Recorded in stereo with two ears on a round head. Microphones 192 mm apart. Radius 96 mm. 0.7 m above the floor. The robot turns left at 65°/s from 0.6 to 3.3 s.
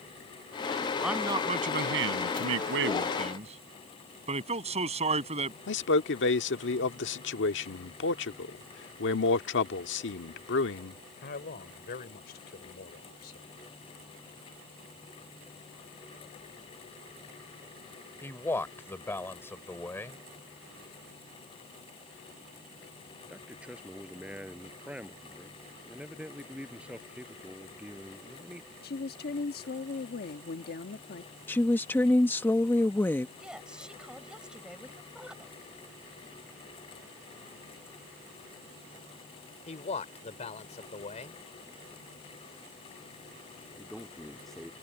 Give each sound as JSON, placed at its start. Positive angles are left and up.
{"t": 1.0, "sound": "a man speaking", "azimuth_deg": 0}
{"t": 5.7, "sound": "a man speaking", "side_deg": 60}
{"t": 11.2, "sound": "a man speaking", "side_deg": 50}
{"t": 18.2, "sound": "a man speaking", "side_deg": 10}
{"t": 23.3, "sound": "a man speaking", "side_deg": -5}
{"t": 28.8, "sound": "a woman speaking", "side_deg": 50}
{"t": 31.5, "sound": "a woman speaking", "side_deg": 10}
{"t": 33.4, "sound": "a woman speaking", "side_deg": -5}
{"t": 39.7, "sound": "a man speaking", "side_deg": 35}
{"t": 43.7, "sound": "a man speaking", "side_deg": 0}